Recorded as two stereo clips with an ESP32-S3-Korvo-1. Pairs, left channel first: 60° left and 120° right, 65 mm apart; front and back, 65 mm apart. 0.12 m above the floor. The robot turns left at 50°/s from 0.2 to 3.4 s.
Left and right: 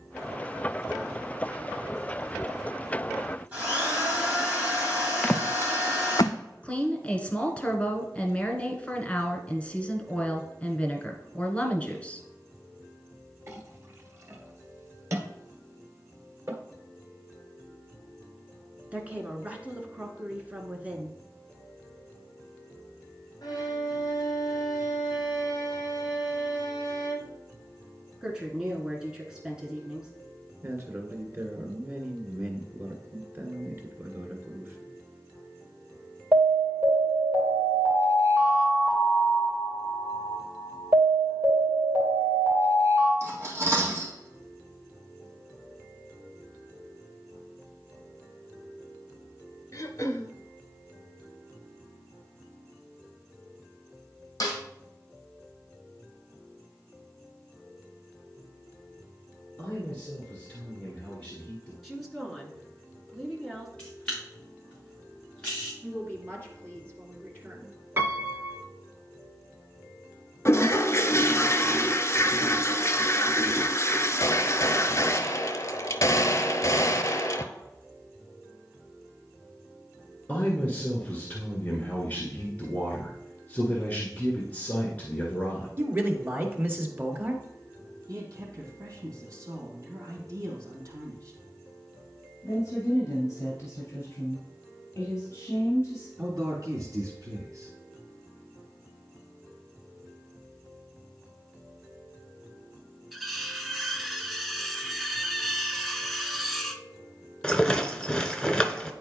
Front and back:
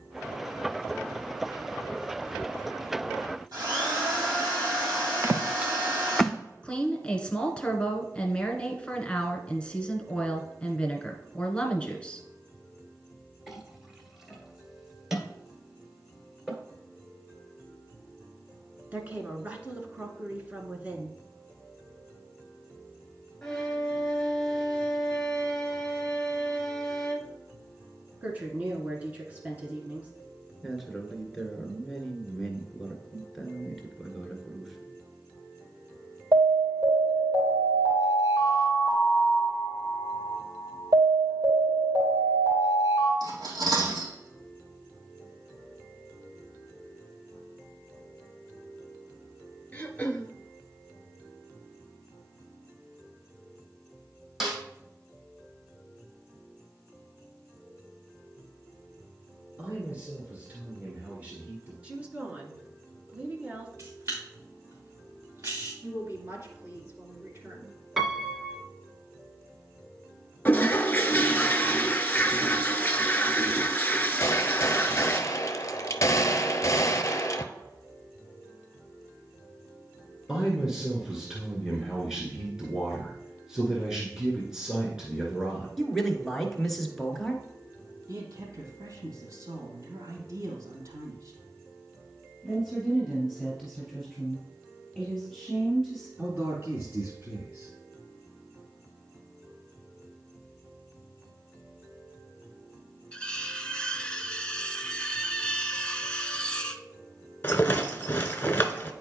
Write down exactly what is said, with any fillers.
Clean a small turbot and marinate for an hour in seasoned oil and vinegar or lemon juice. There came a rattle of crockery from within. Gertrude knew where Dietrich spent his evenings. Ja, trollade there are many, many who are contaminated by the revolution. I myself was telling him how he should heat the... She was gone, leaving out... You will be much pleased when we return. I myself was telling him how he should heat the water, so that I should give its sight to the other eye. You really like Missus Bogart? He had kept her freshness of soul and her ideals untarnished. Then Sir Dinadan said to Sir Tristram, "It is shame to... How dark is this place?"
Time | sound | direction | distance
3.5 | a drill | 170° left | 3 m
5.2 | footsteps | 135° left | 0.6 m
6.6 | a woman speaking | 35° left | 1.0 m
13.5 | a clink | 95° right | 1.5 m
18.9 | a woman speaking | 155° right | 1.1 m
23.4 | a violin | 85° left | 1.5 m
28.2 | a woman speaking | 175° left | 1.2 m
30.6 | a man speaking | 90° right | 1.4 m
36.3 | an alarm | straight behind | 3.5 m
43.2 | cutlery clinking | 170° right | 3 m
49.7 | throat clearing | 60° left | 0.9 m
54.4 | a snare drum | 95° left | 2.5 m
59.6 | a man speaking | 130° left | 2.5 m
61.8 | a woman speaking | 150° left | 1.5 m
63.8 | a camera shutter | 135° left | 2.5 m
65.8 | a woman speaking | 160° right | 2 m
68.0 | a piano | 90° right | 0.7 m
70.5 | a toilet flushing | 45° left | 0.5 m
74.2 | a gunshot | 30° left | 0.6 m
80.3 | a man speaking | 105° left | 1.6 m
85.8 | a man speaking | 85° right | 1.3 m
88.1 | a man speaking | 155° right | 3 m
92.4 | a woman speaking | 95° left | 2.5 m
96.2 | a man speaking | 145° right | 2.5 m
103.1 | cutlery clinking | 30° right | 0.6 m
107.4 | a rattle | 10° right | 0.7 m